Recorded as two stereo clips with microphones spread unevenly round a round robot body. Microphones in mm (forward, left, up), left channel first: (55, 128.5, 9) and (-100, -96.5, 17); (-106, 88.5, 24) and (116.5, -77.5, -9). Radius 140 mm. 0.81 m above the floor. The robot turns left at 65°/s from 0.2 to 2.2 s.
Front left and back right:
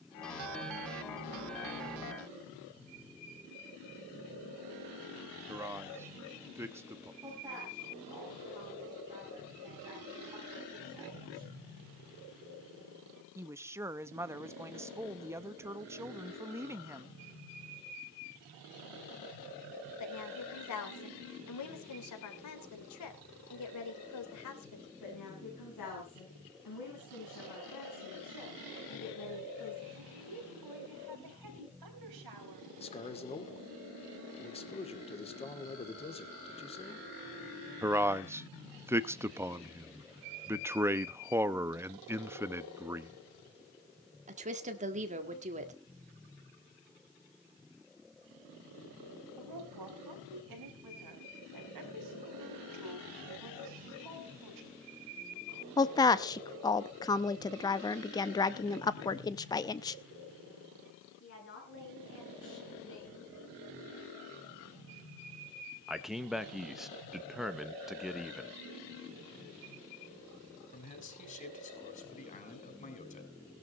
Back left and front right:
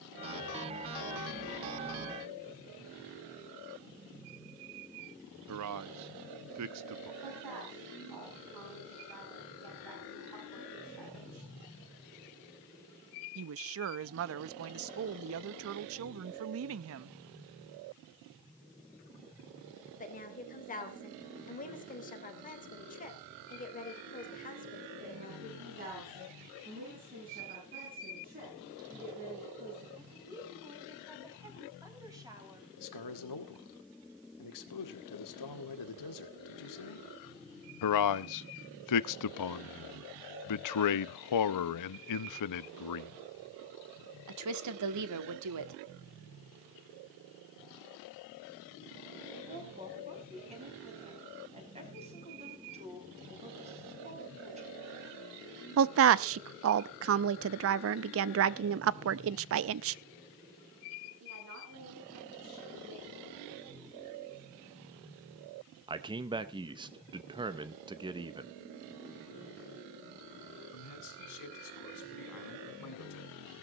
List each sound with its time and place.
5.5 s a man speaking: 45° right, 0.9 m
7.2 s a woman speaking: 45° right, 6.5 m
13.3 s a woman speaking: 45° right, 0.5 m
20.0 s a woman speaking: 80° left, 3.5 m
25.0 s a woman speaking: 25° left, 7 m
30.0 s a woman speaking: 115° right, 4.5 m
32.8 s a man speaking: 125° left, 2.5 m
37.8 s a man speaking: 155° left, 0.7 m
44.3 s a woman speaking: 60° right, 1.6 m
49.4 s a woman speaking: 105° right, 5 m
55.8 s a woman speaking: 20° right, 0.6 m
61.2 s a woman speaking: 5° left, 7.5 m
65.9 s a man speaking: 35° right, 0.7 m
70.7 s a man speaking: 115° left, 4 m